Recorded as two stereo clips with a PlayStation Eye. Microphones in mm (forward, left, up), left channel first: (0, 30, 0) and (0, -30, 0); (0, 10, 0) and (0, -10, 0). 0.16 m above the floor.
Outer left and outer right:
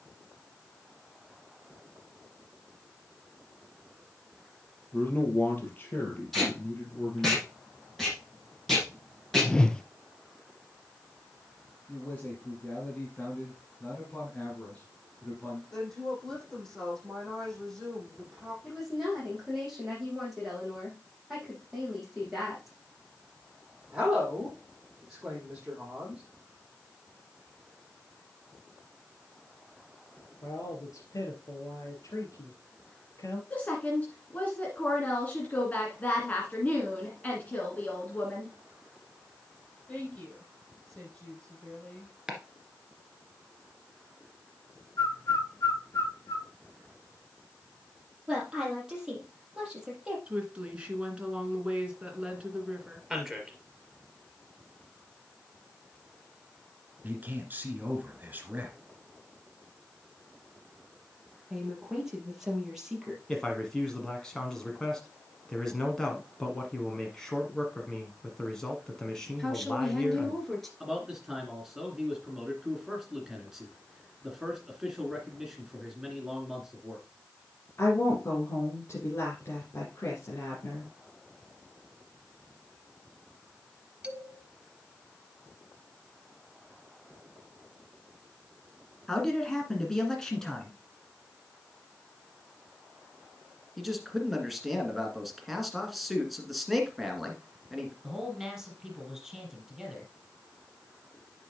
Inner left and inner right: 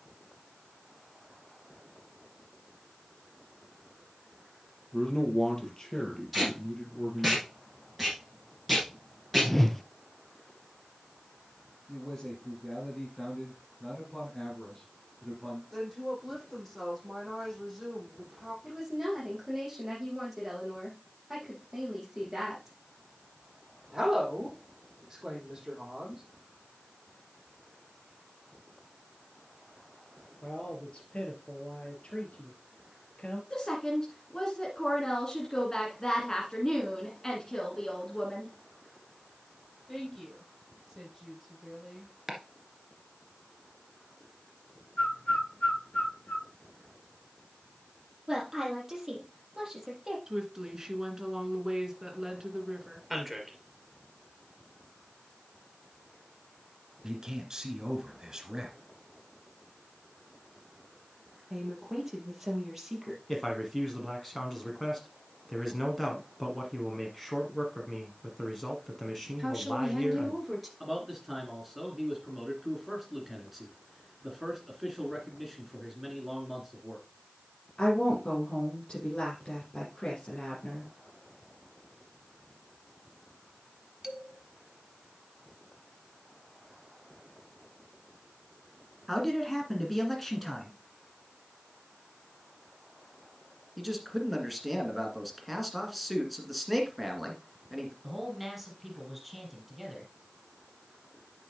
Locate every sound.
4.9 s a man speaking: 35° left (ahead or behind), 3 m
6.3 s tape being pulled: centre (ahead or behind), 5 m
9.4 s a whoosh: 10° left (ahead or behind), 0.6 m
11.9 s a man speaking: 25° left (ahead or behind), 2 m
15.7 s a woman speaking: 5° left (ahead or behind), 6 m
18.6 s a woman speaking: 5° right (ahead or behind), 6 m
23.9 s a woman speaking: 20° right (ahead or behind), 5.5 m
30.4 s a man speaking: 65° left (ahead or behind), 3 m
33.5 s a woman speaking: 30° left (ahead or behind), 1.8 m
39.9 s a woman speaking: 15° left (ahead or behind), 5.5 m
42.3 s chopping: 10° right (ahead or behind), 1.7 m
45.0 s a bird: 65° left (ahead or behind), 0.7 m
48.3 s a woman speaking: 15° right (ahead or behind), 4.5 m
50.3 s a woman speaking: 20° right (ahead or behind), 2.5 m
53.1 s a man speaking: 5° right (ahead or behind), 2.5 m
57.0 s a man speaking: 30° right (ahead or behind), 2 m
61.5 s a woman speaking: 10° right (ahead or behind), 4 m
63.3 s a man speaking: 10° left (ahead or behind), 1.2 m
69.4 s a woman speaking: centre (ahead or behind), 2.5 m
70.8 s a man speaking: 5° right (ahead or behind), 2 m
77.8 s a woman speaking: 50° left (ahead or behind), 2.5 m
84.0 s a man speaking: 20° right (ahead or behind), 1.1 m
89.1 s a man speaking: 10° left (ahead or behind), 1.9 m
93.8 s a man speaking: centre (ahead or behind), 1.9 m
98.0 s a man speaking: centre (ahead or behind), 3.5 m